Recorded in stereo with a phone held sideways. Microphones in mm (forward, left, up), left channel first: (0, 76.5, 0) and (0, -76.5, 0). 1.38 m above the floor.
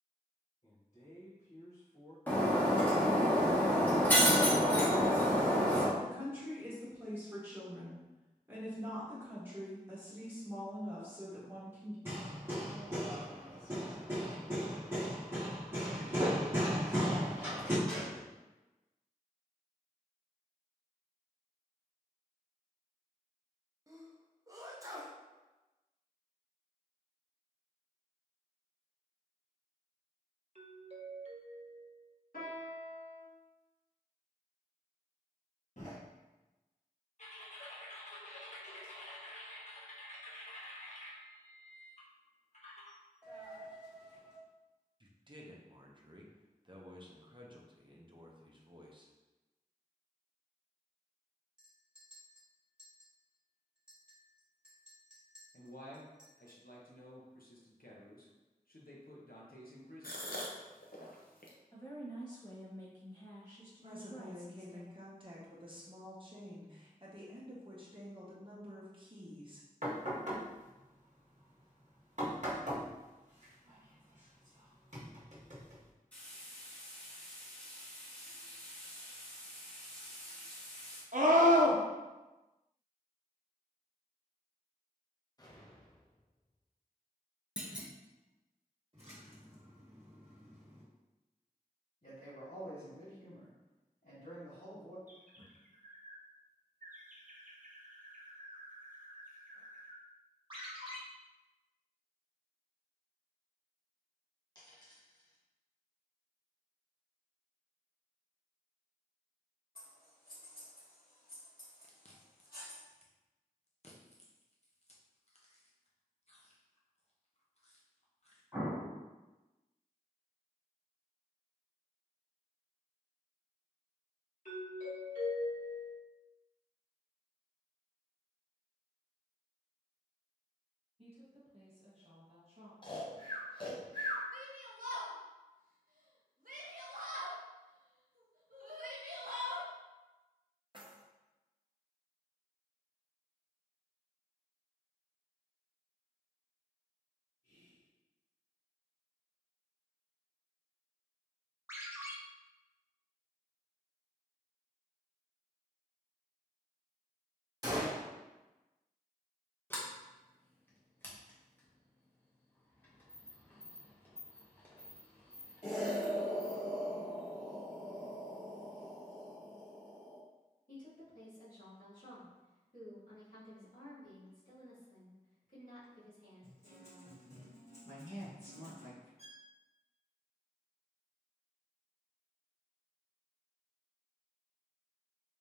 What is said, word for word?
And Dave Pierce for Country is the place for children, and if not the country, a city small enough so that one can didn't, Marjorie. There was incredulity in Dorothy's voice. And why, I should like to know, persisted Carolus, should they put Dantes in prison? A very nice way of making hash is to Presently use rice they came in contact with a small chain, at the end of which dangled a number of keys. Yet they were always in good humor, and during the whole voyage... He took the place of Jean Valjean. Leave me alone! Leave me alone! Leave me alone! He took the place of Jean Valjean, who, on account of his arm being still in a sling, could not give his hand to the moment. My hand smart like...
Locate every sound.
0.6 s a man speaking: 55° left (ahead or behind), 1.5 m
2.3 s breaking glass: 10° left (ahead or behind), 0.9 m
6.0 s a woman speaking: 15° right (ahead or behind), 1.6 m
12.1 s hammering: 15° right (ahead or behind), 1.1 m
17.9 s a gunshot: 5° left (ahead or behind), 1.9 m
23.9 s a sneeze: 20° right (ahead or behind), 0.6 m
30.6 s a doorbell: 45° right (ahead or behind), 0.6 m
32.3 s a piano: 80° left, 1.6 m
35.8 s a door slam: 55° left (ahead or behind), 1.5 m
37.2 s typing on a keyboard: 55° left (ahead or behind), 0.9 m
43.2 s a dropped coin: 10° right (ahead or behind), 1.7 m
45.0 s a man speaking: 35° right (ahead or behind), 0.6 m
51.6 s a clink: 5° right (ahead or behind), 1.8 m
55.5 s a man speaking: 80° left, 0.7 m
60.0 s a gasp: 80° left, 0.6 m
61.7 s a woman speaking: 35° left (ahead or behind), 1.2 m
63.8 s a woman speaking: 35° right (ahead or behind), 0.7 m
69.8 s knocking: 55° right (ahead or behind), 1.0 m
76.1 s frying: 10° left (ahead or behind), 1.5 m
81.1 s a scream: 60° right (ahead or behind), 0.7 m
85.4 s an explosion: 25° left (ahead or behind), 0.7 m
87.6 s a clunk: 5° right (ahead or behind), 0.6 m
88.9 s a splash: 40° right (ahead or behind), 1.2 m
92.0 s a man speaking: 65° left (ahead or behind), 2.0 m
95.1 s a bird: 60° right (ahead or behind), 0.7 m
100.5 s a ringtone: 35° right (ahead or behind), 1.0 m
104.5 s a dropped coin: 30° left (ahead or behind), 1.3 m
109.8 s scissors: 70° left (ahead or behind), 1.9 m
111.8 s chewing: 45° left (ahead or behind), 0.7 m
118.5 s an explosion: 15° right (ahead or behind), 1.3 m
124.5 s a doorbell: 60° left (ahead or behind), 1.6 m
131.0 s a woman speaking: 40° right (ahead or behind), 1.4 m
132.8 s snoring: 35° left (ahead or behind), 0.7 m
134.3 s a shout: 70° right (ahead or behind), 1.0 m
140.7 s keys jangling: 35° right (ahead or behind), 0.6 m
147.4 s whispering: 45° left (ahead or behind), 1.1 m
151.7 s a ringtone: 15° right (ahead or behind), 0.6 m
157.6 s a gunshot: 25° right (ahead or behind), 1.1 m
159.7 s a sliding door: 15° left (ahead or behind), 0.8 m
165.6 s an explosion: 50° left (ahead or behind), 1.6 m
170.7 s a woman speaking: 65° left (ahead or behind), 1.9 m
176.4 s a guitar: 50° left (ahead or behind), 1.8 m
177.8 s a woman speaking: 45° left (ahead or behind), 1.4 m
179.2 s a violin: 45° right (ahead or behind), 0.6 m